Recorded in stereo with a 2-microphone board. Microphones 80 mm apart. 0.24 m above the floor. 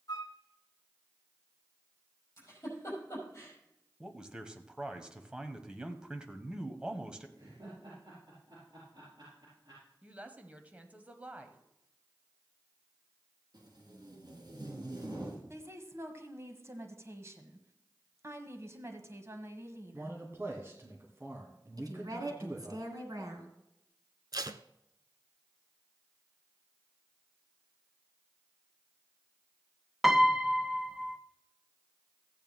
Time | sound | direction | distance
0.1 | a flute | 60° left (ahead or behind) | 1.1 m
2.4 | a giggle | 35° left (ahead or behind) | 5 m
4.0 | a man speaking | 10° right (ahead or behind) | 1.0 m
7.4 | laughter | 60° right (ahead or behind) | 4.5 m
10.0 | a woman speaking | 20° right (ahead or behind) | 1.0 m
13.5 | tape being pulled | 60° right (ahead or behind) | 3 m
15.5 | a woman speaking | 35° right (ahead or behind) | 1.3 m
19.9 | a man speaking | 30° right (ahead or behind) | 1.7 m
21.8 | a woman speaking | 50° right (ahead or behind) | 2 m
24.3 | tape being pulled | 55° right (ahead or behind) | 0.5 m
30.0 | a piano | 5° right (ahead or behind) | 0.6 m